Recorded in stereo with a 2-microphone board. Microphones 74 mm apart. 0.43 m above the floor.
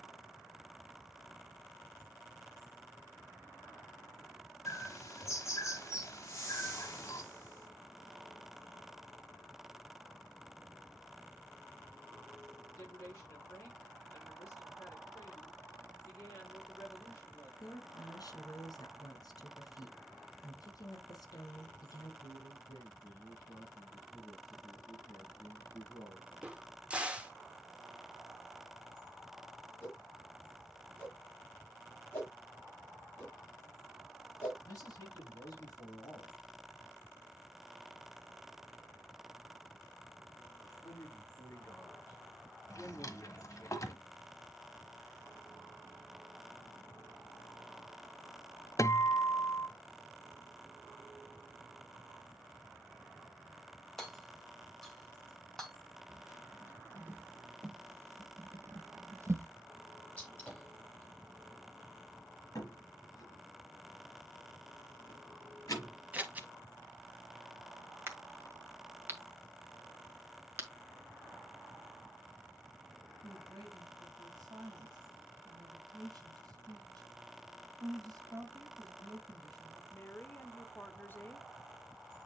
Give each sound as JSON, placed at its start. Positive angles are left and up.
{"t": 4.7, "sound": "a bird", "side_deg": 45, "distance_m": 1.4}
{"t": 6.2, "sound": "a whoosh", "side_deg": 40, "distance_m": 4.0}
{"t": 12.8, "sound": "a woman speaking", "side_deg": 35, "distance_m": 5.5}
{"t": 17.6, "sound": "a woman speaking", "side_deg": 60, "distance_m": 1.8}
{"t": 22.2, "sound": "a man speaking", "side_deg": 55, "distance_m": 4.5}
{"t": 26.4, "sound": "a crack", "side_deg": -15, "distance_m": 1.0}
{"t": 29.8, "sound": "a whoosh", "side_deg": 30, "distance_m": 6.5}
{"t": 34.6, "sound": "a man speaking", "side_deg": 45, "distance_m": 5.5}
{"t": 40.6, "sound": "a man speaking", "side_deg": 35, "distance_m": 6.0}
{"t": 42.7, "sound": "a drawer", "side_deg": 45, "distance_m": 1.2}
{"t": 48.8, "sound": "a guitar", "side_deg": 50, "distance_m": 0.6}
{"t": 54.0, "sound": "hammering", "side_deg": 5, "distance_m": 2.5}
{"t": 56.1, "sound": "footsteps", "side_deg": -25, "distance_m": 1.8}
{"t": 60.2, "sound": "a gunshot", "side_deg": 20, "distance_m": 2.5}
{"t": 62.5, "sound": "a door slam", "side_deg": 50, "distance_m": 5.5}
{"t": 66.1, "sound": "scissors", "side_deg": -25, "distance_m": 1.0}
{"t": 68.1, "sound": "a crack", "side_deg": -35, "distance_m": 1.7}
{"t": 73.2, "sound": "a woman speaking", "side_deg": -65, "distance_m": 2.0}
{"t": 79.9, "sound": "a woman speaking", "side_deg": 30, "distance_m": 0.9}